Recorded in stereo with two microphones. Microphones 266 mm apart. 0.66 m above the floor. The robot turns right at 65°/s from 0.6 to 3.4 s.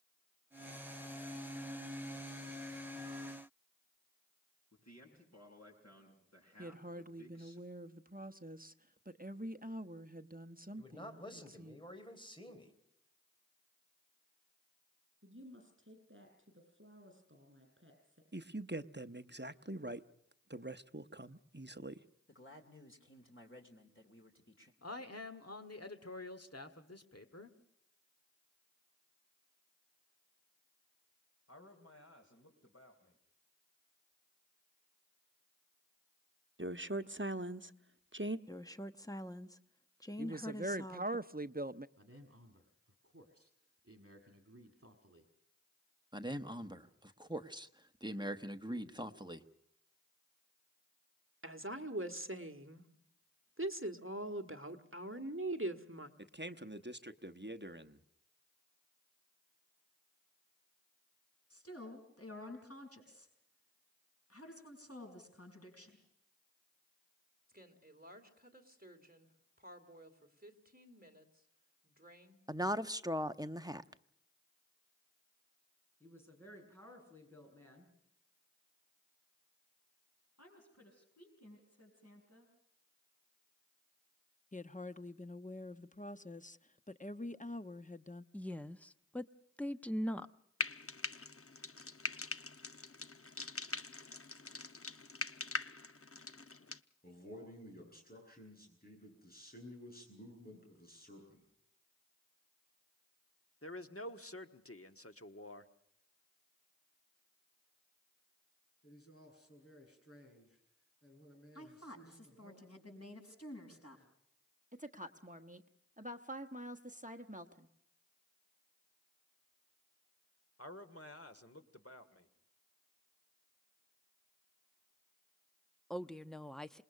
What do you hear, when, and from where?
4.7 s a man speaking: 85° left, 8 m
6.6 s a woman speaking: 35° right (ahead or behind), 1.0 m
10.8 s a man speaking: 20° left (ahead or behind), 4 m
15.2 s a woman speaking: 45° right (ahead or behind), 8 m
18.3 s a man speaking: 40° right (ahead or behind), 0.8 m
22.3 s a man speaking: 50° left (ahead or behind), 2 m
24.8 s a man speaking: 65° left (ahead or behind), 1.6 m
31.5 s a man speaking: 65° left (ahead or behind), 3 m
36.6 s a woman speaking: 45° right (ahead or behind), 0.9 m
38.5 s a woman speaking: 15° left (ahead or behind), 0.9 m
40.2 s a woman speaking: 35° right (ahead or behind), 0.6 m
42.0 s a man speaking: 55° right (ahead or behind), 2 m
46.1 s a man speaking: 15° right (ahead or behind), 1.1 m
51.4 s a woman speaking: 50° right (ahead or behind), 1.6 m
56.2 s a man speaking: 40° right (ahead or behind), 1.0 m
61.5 s a woman speaking: 65° left (ahead or behind), 5 m
67.5 s a woman speaking: 35° right (ahead or behind), 3 m
72.5 s a woman speaking: 15° right (ahead or behind), 0.7 m
76.0 s a woman speaking: 10° left (ahead or behind), 7 m
80.4 s a woman speaking: 80° left, 5.5 m
84.5 s a woman speaking: 30° left (ahead or behind), 0.8 m
88.3 s a woman speaking: 5° left (ahead or behind), 0.6 m
90.6 s frying: 55° left (ahead or behind), 0.6 m
97.0 s a man speaking: 35° left (ahead or behind), 9.5 m
103.6 s a man speaking: 55° left (ahead or behind), 1.3 m
108.8 s a man speaking: 55° left (ahead or behind), 7.5 m
111.5 s a woman speaking: 65° left (ahead or behind), 6.5 m
114.7 s a woman speaking: 30° right (ahead or behind), 1.3 m
120.6 s a man speaking: 65° left (ahead or behind), 1.8 m
125.9 s a woman speaking: centre (ahead or behind), 0.7 m